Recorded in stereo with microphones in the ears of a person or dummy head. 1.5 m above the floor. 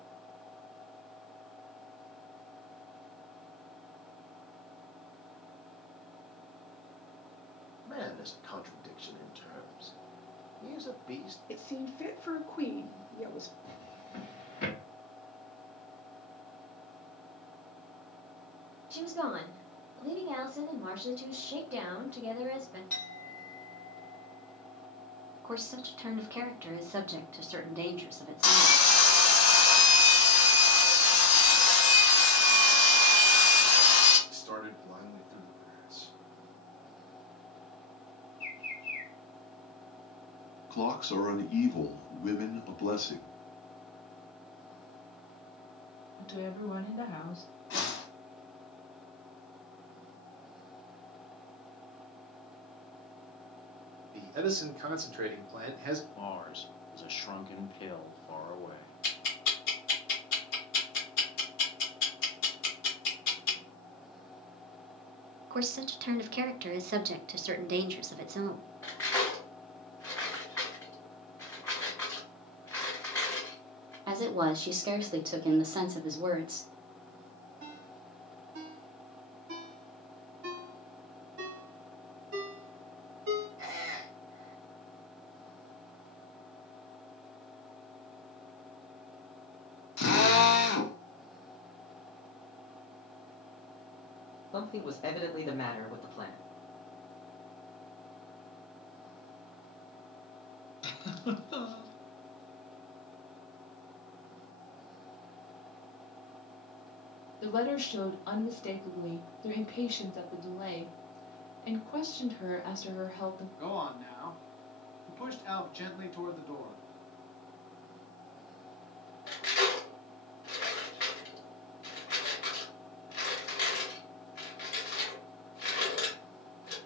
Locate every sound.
7.9 s a man speaking: centre (ahead or behind), 0.6 m
11.5 s a woman speaking: 15° left (ahead or behind), 0.7 m
13.6 s a drawer: 25° left (ahead or behind), 1.6 m
18.9 s a woman speaking: 10° right (ahead or behind), 0.9 m
22.9 s a clink: 5° left (ahead or behind), 1.6 m
25.4 s a woman speaking: 20° right (ahead or behind), 0.7 m
28.4 s sawing: 75° left (ahead or behind), 1.1 m
34.3 s a man speaking: 20° right (ahead or behind), 1.3 m
38.4 s a bird: 50° left (ahead or behind), 1.1 m
40.7 s a man speaking: 50° left (ahead or behind), 0.9 m
46.2 s a woman speaking: 25° left (ahead or behind), 0.8 m
47.7 s a whoosh: 75° left (ahead or behind), 1.4 m
54.1 s a man speaking: 50° right (ahead or behind), 0.7 m
56.1 s a man speaking: 30° left (ahead or behind), 0.5 m
59.0 s ticking: 60° left (ahead or behind), 1.1 m
65.5 s a woman speaking: 50° right (ahead or behind), 0.5 m
68.8 s cutlery clinking: 10° left (ahead or behind), 1.9 m
74.1 s a woman speaking: 25° right (ahead or behind), 0.6 m
77.6 s a ringtone: 55° right (ahead or behind), 0.6 m
83.6 s a squeak: 20° right (ahead or behind), 1.4 m
90.0 s a drill: 60° left (ahead or behind), 0.7 m
94.5 s a man speaking: 20° left (ahead or behind), 0.6 m
100.8 s a giggle: 30° left (ahead or behind), 0.5 m
107.4 s a woman speaking: 70° left (ahead or behind), 1.0 m
113.6 s a man speaking: 15° left (ahead or behind), 0.9 m
119.3 s cutlery clinking: 60° left (ahead or behind), 1.4 m